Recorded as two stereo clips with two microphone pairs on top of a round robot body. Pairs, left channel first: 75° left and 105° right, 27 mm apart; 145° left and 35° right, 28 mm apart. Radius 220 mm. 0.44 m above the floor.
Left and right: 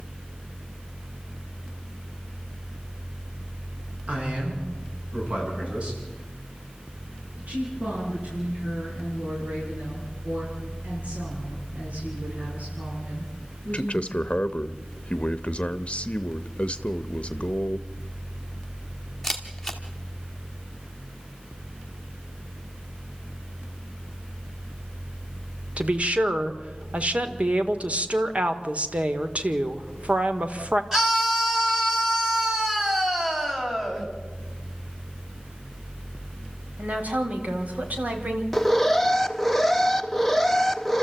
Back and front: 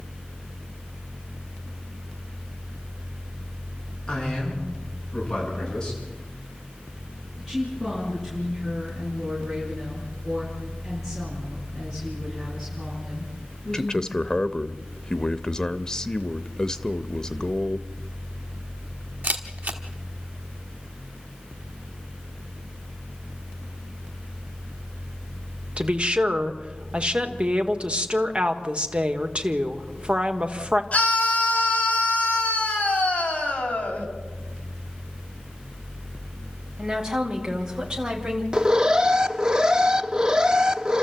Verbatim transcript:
I am, replied the princess. The chief bond between her and Lord Ravenel, or Anselmo, as he would have us call him. To Chester Harbor, he waved his arms seaward as though it was a goal. To be sure, I shan't be able to stir out this day or two, for I am afraid. And now tell me, girls, what shall I bring?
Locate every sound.
4.1 s a man speaking: 150° right, 7.5 m
7.4 s a woman speaking: 120° right, 7.5 m
13.7 s a man speaking: 85° left, 1.0 m
19.2 s a camera shutter: 10° right, 1.0 m
25.8 s a woman speaking: 80° right, 1.8 m
30.9 s a scream: 175° right, 4 m
36.8 s a woman speaking: 100° right, 3.5 m
38.5 s an alarm: 20° right, 1.2 m